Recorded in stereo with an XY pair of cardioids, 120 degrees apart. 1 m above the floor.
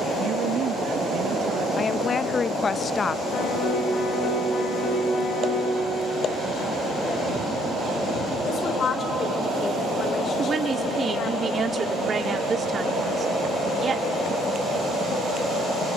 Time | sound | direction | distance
0.2 | a woman speaking | 65° right | 1.0 m
1.8 | a woman speaking | 35° left | 0.6 m
3.3 | a piano | 65° left | 7 m
8.4 | a woman speaking | 50° left | 4 m
10.4 | a woman speaking | 35° right | 2 m